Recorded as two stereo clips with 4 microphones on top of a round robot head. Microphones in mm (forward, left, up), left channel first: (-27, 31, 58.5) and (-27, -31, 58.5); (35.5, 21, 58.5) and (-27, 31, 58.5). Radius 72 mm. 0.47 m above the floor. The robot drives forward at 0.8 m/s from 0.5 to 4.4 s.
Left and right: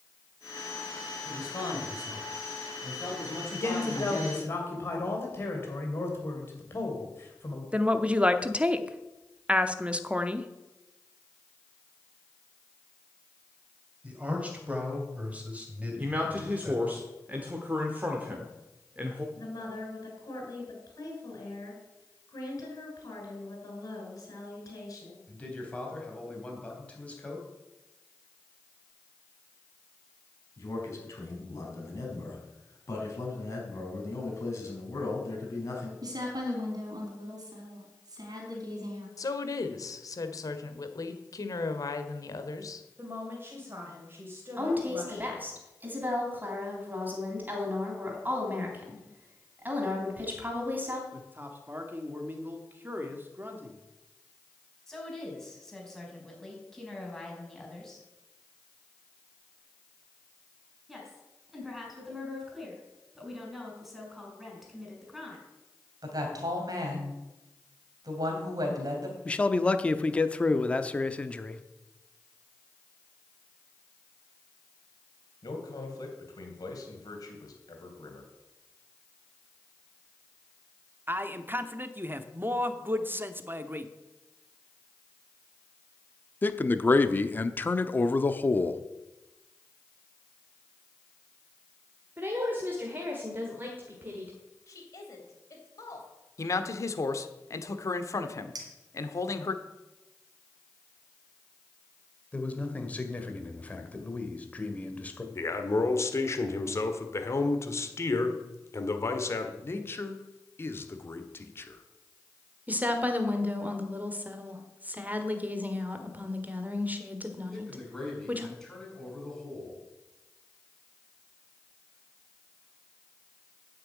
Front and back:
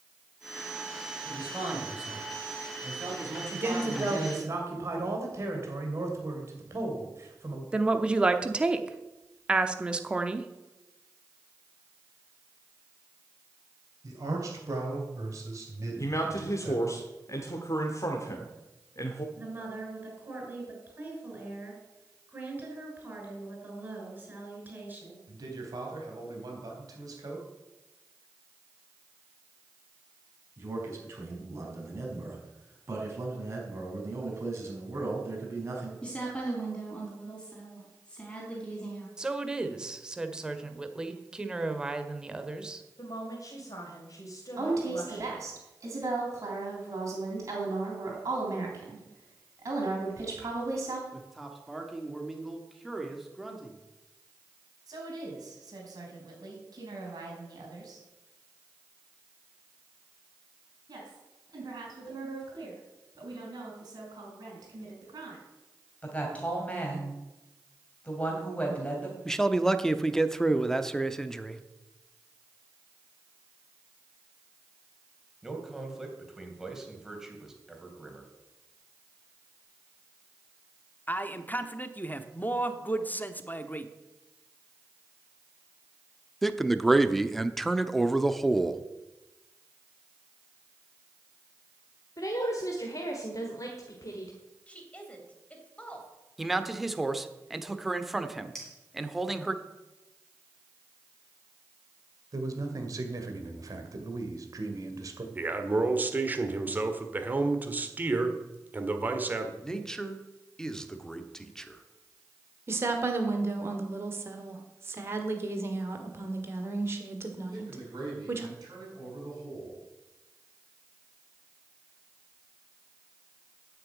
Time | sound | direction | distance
1.2 | a man speaking | 95° left | 3.5 m
3.5 | a man speaking | 120° left | 2.5 m
7.7 | a woman speaking | 135° right | 0.8 m
14.0 | a man speaking | 155° right | 3 m
16.0 | a man speaking | 30° right | 1.4 m
19.4 | a woman speaking | 115° left | 6.5 m
25.3 | a man speaking | 160° left | 3.5 m
30.6 | a man speaking | 130° left | 4.5 m
36.0 | a woman speaking | 85° right | 4 m
39.2 | a woman speaking | 95° left | 1.5 m
43.0 | a woman speaking | 35° right | 3 m
44.6 | a woman speaking | 150° right | 3.5 m
51.1 | a man speaking | 100° right | 1.6 m
54.9 | a woman speaking | 170° left | 4.5 m
60.9 | a woman speaking | 175° right | 5 m
66.0 | a woman speaking | 80° right | 3 m
69.2 | a man speaking | 60° left | 0.8 m
75.4 | a man speaking | 90° left | 3 m
81.1 | a man speaking | 55° right | 1.0 m
86.4 | a man speaking | 75° left | 0.8 m
92.2 | a woman speaking | 35° right | 1.6 m
94.7 | a woman speaking | 60° left | 3 m
96.4 | a man speaking | 85° left | 1.1 m
98.5 | a clink | 95° right | 3 m
102.3 | a man speaking | 155° left | 2.0 m
105.3 | a man speaking | 115° left | 1.6 m
109.6 | a man speaking | 65° left | 1.4 m
112.7 | a woman speaking | 150° right | 1.9 m
117.5 | a man speaking | 170° left | 6.5 m